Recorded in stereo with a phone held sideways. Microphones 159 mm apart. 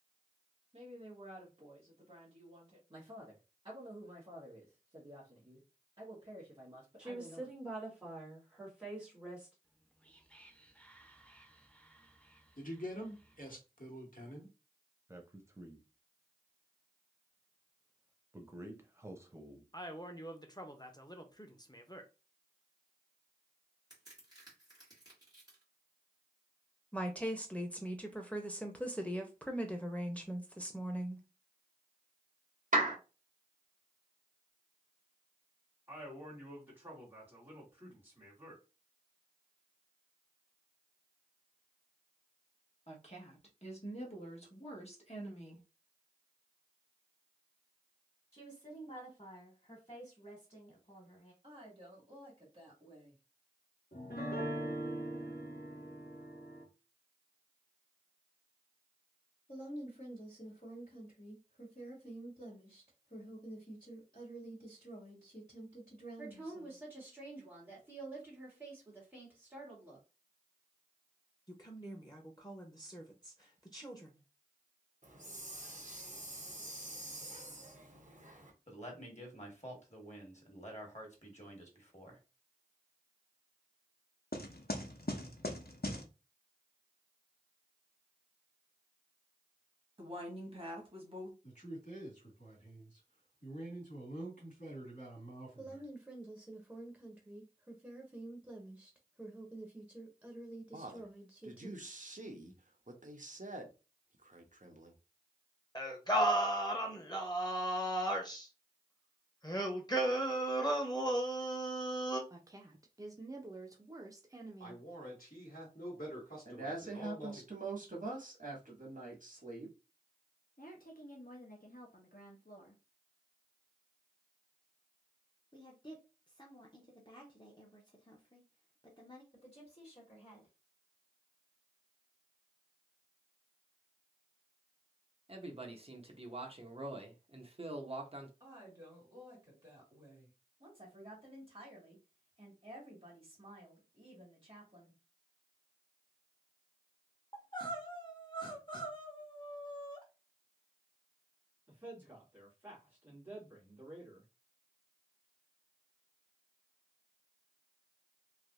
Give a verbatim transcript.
Maybe they were out of boys of the brand you wanted. My father. I will know who my father is, said the obstinate youth. I will perish if I must, but she I was sitting by the fire, her face rest. Remember. Did you get him? Asked the lieutenant. Chapter three. A great household. I warn you of the trouble that a little prudence may avert. My taste leads me to prefer the simplicity of primitive arrangements this morning. I warn you of the trouble that a little prudence may avert. A cat is Nibbler's worst enemy. She was sitting by the fire, her face resting upon her hand. I don't like it that way. Alone and friendless in a foreign country, her fair fame blemished, her hope in the future utterly destroyed, she attempted to drown herself. Her tone was such a strange one that Theo lifted her face with a faint, startled look. You come near me, I will call in the servants, the children. But let me give my fault to the winds, and let our hearts be joined as before. The winding path was both... The truth is, replied Haynes, we ran into a lone Confederate about a mile from here. Alone and friendless in a foreign country, her fair fame blemished, her hope in the future utterly destroyed. Father, she did you see what they said? He cried, trembling. Oh, God, I'm Lars! Oh, God, I'm Lars! A cat is Nibbler's worst enemy. I warrant he hath no better custom. And as it happens to most of us after the night's sleep, they aren't taking in more than they can help on the ground floor. We have dipped somewhat into the bag today, Edward, said Humphrey, but the money... But the gypsy shook her head. Everybody seemed to be watching Roy, and Phil walked on... I don't like it that way. Once I forgot them entirely, and everybody smiled, even the chaplain. The feds got there fast and dead-brained the raider.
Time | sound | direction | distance
0.7 | a woman speaking | 35° right (ahead or behind) | 1.3 m
2.9 | a man speaking | 30° right (ahead or behind) | 1.3 m
7.0 | a woman speaking | 10° right (ahead or behind) | 1.9 m
9.6 | whispering | 10° left (ahead or behind) | 0.6 m
12.6 | a man speaking | 60° left (ahead or behind) | 1.0 m
15.1 | a man speaking | 15° right (ahead or behind) | 0.7 m
19.7 | a man speaking | 25° left (ahead or behind) | 0.5 m
23.9 | a crack | 25° right (ahead or behind) | 1.9 m
26.9 | a woman speaking | 10° left (ahead or behind) | 0.5 m
32.7 | a clap | 55° right (ahead or behind) | 1.4 m
35.9 | a man speaking | 15° right (ahead or behind) | 2 m
42.9 | a woman speaking | 40° left (ahead or behind) | 1.1 m
48.3 | a woman speaking | 40° left (ahead or behind) | 1.2 m
51.4 | a woman speaking | 35° right (ahead or behind) | 2.0 m
53.9 | a piano | 70° left (ahead or behind) | 1.1 m
59.5 | a woman speaking | 50° left (ahead or behind) | 1.8 m
66.2 | a woman speaking | 15° right (ahead or behind) | 2 m
71.5 | a woman speaking | 25° left (ahead or behind) | 0.7 m
75.0 | a hiss | 55° right (ahead or behind) | 0.9 m
78.7 | a man speaking | 45° left (ahead or behind) | 1.0 m
84.3 | knocking | 80° left | 0.6 m
90.0 | a woman speaking | 35° right (ahead or behind) | 1.1 m
91.4 | a man speaking | 55° left (ahead or behind) | 2 m
95.6 | a woman speaking | 10° right (ahead or behind) | 0.6 m
100.7 | a man speaking | 55° right (ahead or behind) | 0.8 m
105.8 | singing | 25° left (ahead or behind) | 0.7 m
112.3 | a woman speaking | 20° right (ahead or behind) | 0.5 m
114.6 | a man speaking | 60° left (ahead or behind) | 1.1 m
116.5 | a woman speaking | 55° right (ahead or behind) | 1.5 m
120.6 | a woman speaking | 65° left (ahead or behind) | 0.7 m
125.5 | a woman speaking | 30° left (ahead or behind) | 0.7 m
129.3 | a woman speaking | 40° left (ahead or behind) | 1.8 m
135.3 | a man speaking | 40° right (ahead or behind) | 0.8 m
138.4 | a woman speaking | 25° right (ahead or behind) | 2.5 m
140.6 | a woman speaking | 35° right (ahead or behind) | 1.9 m
147.3 | crying | 30° left (ahead or behind) | 0.8 m
151.7 | a man speaking | 10° right (ahead or behind) | 1.9 m